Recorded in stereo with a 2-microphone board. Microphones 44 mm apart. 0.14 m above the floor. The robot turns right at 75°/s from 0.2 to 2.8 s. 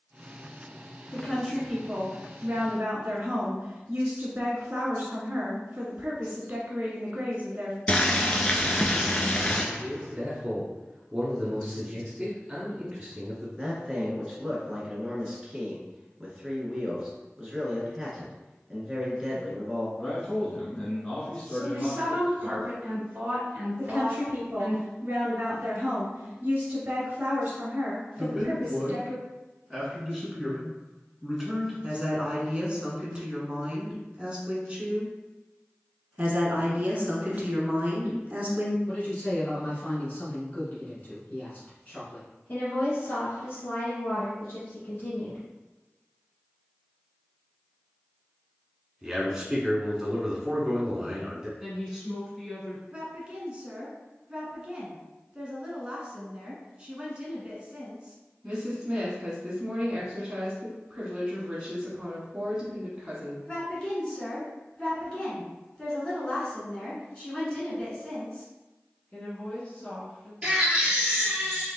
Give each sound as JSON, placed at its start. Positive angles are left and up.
{"t": 1.1, "sound": "a woman speaking", "azimuth_deg": 160, "distance_m": 1.4}
{"t": 7.9, "sound": "boiling", "side_deg": 30, "distance_m": 0.7}
{"t": 9.7, "sound": "a man speaking", "side_deg": -15, "distance_m": 1.2}
{"t": 13.6, "sound": "a man speaking", "side_deg": -10, "distance_m": 1.6}
{"t": 20.0, "sound": "a man speaking", "side_deg": 25, "distance_m": 1.2}
{"t": 21.5, "sound": "a woman speaking", "side_deg": -45, "distance_m": 1.9}
{"t": 23.8, "sound": "a woman speaking", "side_deg": -40, "distance_m": 1.9}
{"t": 28.2, "sound": "a man speaking", "side_deg": -5, "distance_m": 1.9}
{"t": 31.8, "sound": "a woman speaking", "side_deg": -25, "distance_m": 1.2}
{"t": 36.2, "sound": "a woman speaking", "side_deg": -35, "distance_m": 1.2}
{"t": 38.9, "sound": "a woman speaking", "side_deg": 35, "distance_m": 1.6}
{"t": 42.5, "sound": "a woman speaking", "side_deg": 50, "distance_m": 1.8}
{"t": 49.0, "sound": "a man speaking", "side_deg": -10, "distance_m": 1.1}
{"t": 51.6, "sound": "a woman speaking", "side_deg": 5, "distance_m": 1.4}
{"t": 52.9, "sound": "a woman speaking", "side_deg": -20, "distance_m": 1.3}
{"t": 58.4, "sound": "a woman speaking", "side_deg": -20, "distance_m": 1.2}
{"t": 63.5, "sound": "a woman speaking", "side_deg": 25, "distance_m": 1.9}
{"t": 69.1, "sound": "a woman speaking", "side_deg": 25, "distance_m": 1.7}
{"t": 70.4, "sound": "a baby crying", "side_deg": -15, "distance_m": 1.6}